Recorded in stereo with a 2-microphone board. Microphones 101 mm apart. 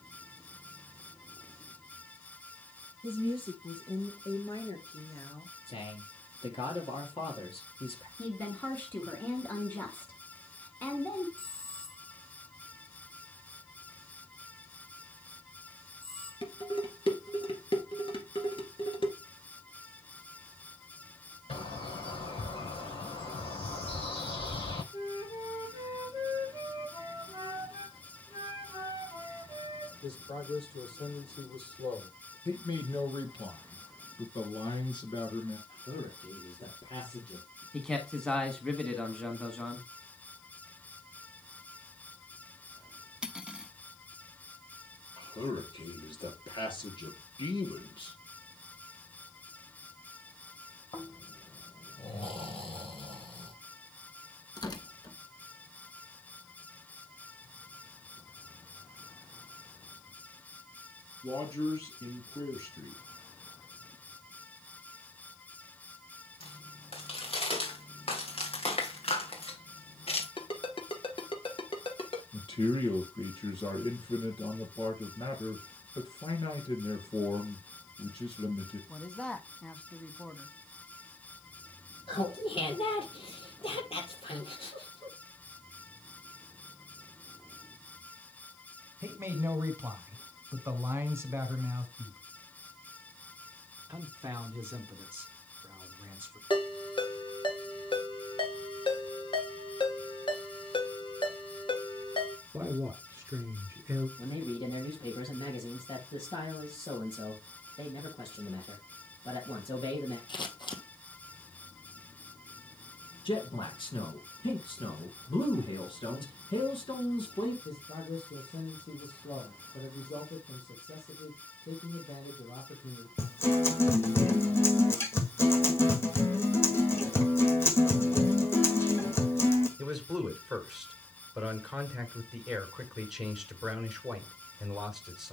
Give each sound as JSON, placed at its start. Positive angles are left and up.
{"t": 3.0, "sound": "a woman speaking", "side_deg": 65, "distance_m": 2.5}
{"t": 5.7, "sound": "a man speaking", "side_deg": 70, "distance_m": 3.0}
{"t": 8.2, "sound": "a woman speaking", "side_deg": 20, "distance_m": 1.9}
{"t": 11.4, "sound": "a bell", "side_deg": 70, "distance_m": 5.5}
{"t": 16.4, "sound": "dishes clattering", "side_deg": 60, "distance_m": 1.8}
{"t": 21.5, "sound": "a bird", "side_deg": 80, "distance_m": 7.5}
{"t": 24.9, "sound": "a flute", "side_deg": 65, "distance_m": 3.5}
{"t": 30.0, "sound": "a man speaking", "side_deg": 80, "distance_m": 7.0}
{"t": 32.5, "sound": "a man speaking", "side_deg": 50, "distance_m": 2.5}
{"t": 35.7, "sound": "a man speaking", "side_deg": 60, "distance_m": 2.5}
{"t": 37.7, "sound": "a man speaking", "side_deg": 5, "distance_m": 1.2}
{"t": 43.2, "sound": "cutlery clinking", "side_deg": -10, "distance_m": 0.7}
{"t": 45.2, "sound": "a man speaking", "side_deg": 55, "distance_m": 3.5}
{"t": 50.9, "sound": "snoring", "side_deg": 65, "distance_m": 2.5}
{"t": 54.6, "sound": "tearing paper", "side_deg": 45, "distance_m": 1.4}
{"t": 61.2, "sound": "a man speaking", "side_deg": 40, "distance_m": 3.5}
{"t": 66.4, "sound": "footsteps", "side_deg": 75, "distance_m": 4.0}
{"t": 70.4, "sound": "a ringtone", "side_deg": 65, "distance_m": 1.6}
{"t": 72.3, "sound": "a man speaking", "side_deg": 60, "distance_m": 3.0}
{"t": 78.9, "sound": "a man speaking", "side_deg": 10, "distance_m": 1.0}
{"t": 82.1, "sound": "laughter", "side_deg": 65, "distance_m": 4.5}
{"t": 89.0, "sound": "a man speaking", "side_deg": -25, "distance_m": 1.4}
{"t": 93.9, "sound": "a man speaking", "side_deg": -20, "distance_m": 1.1}
{"t": 96.5, "sound": "a ringtone", "side_deg": 55, "distance_m": 1.4}
{"t": 102.5, "sound": "a man speaking", "side_deg": -25, "distance_m": 1.7}
{"t": 104.2, "sound": "a man speaking", "side_deg": 60, "distance_m": 3.5}
{"t": 110.3, "sound": "scissors", "side_deg": 50, "distance_m": 1.3}
{"t": 113.2, "sound": "a man speaking", "side_deg": 55, "distance_m": 2.5}
{"t": 117.7, "sound": "a man speaking", "side_deg": 65, "distance_m": 2.5}
{"t": 123.2, "sound": "a guitar", "side_deg": 25, "distance_m": 1.4}
{"t": 129.8, "sound": "a man speaking", "side_deg": -5, "distance_m": 2.0}